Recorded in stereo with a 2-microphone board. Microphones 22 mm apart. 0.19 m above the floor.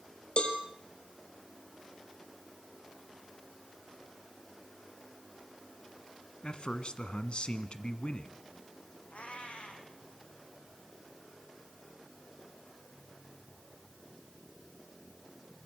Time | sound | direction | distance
0.4 | a cowbell | 60° left (ahead or behind) | 2.5 m
6.4 | a man speaking | 50° left (ahead or behind) | 1.4 m
9.1 | a cat meowing | 80° left | 2.5 m